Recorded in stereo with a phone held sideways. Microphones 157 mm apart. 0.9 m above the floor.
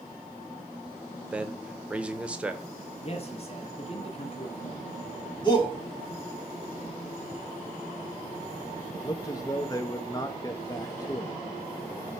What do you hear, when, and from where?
1.3 s a man speaking: 5° right (ahead or behind), 0.7 m
3.0 s a man speaking: 40° left (ahead or behind), 0.8 m
5.4 s a shout: 30° left (ahead or behind), 2 m
8.9 s a man speaking: 25° left (ahead or behind), 0.6 m